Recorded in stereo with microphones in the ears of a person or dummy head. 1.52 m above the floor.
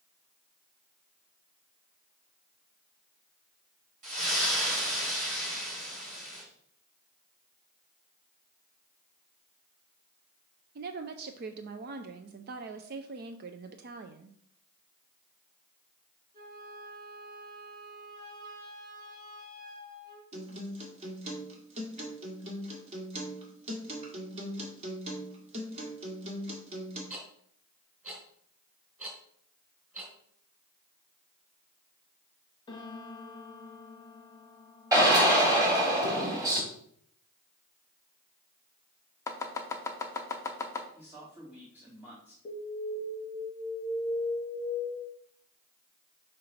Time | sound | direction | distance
4.0 | a splash | 45° right (ahead or behind) | 1.8 m
10.8 | a woman speaking | 50° right (ahead or behind) | 0.6 m
16.3 | a flute | 40° right (ahead or behind) | 4 m
20.3 | a guitar | 35° right (ahead or behind) | 1.9 m
27.1 | ticking | 5° right (ahead or behind) | 3.5 m
32.7 | a piano | 20° left (ahead or behind) | 1.0 m
34.9 | a drill | 20° right (ahead or behind) | 4 m
39.3 | chopping | 15° left (ahead or behind) | 0.9 m
41.0 | a man speaking | 10° right (ahead or behind) | 3.5 m
42.5 | an alarm | 25° left (ahead or behind) | 3 m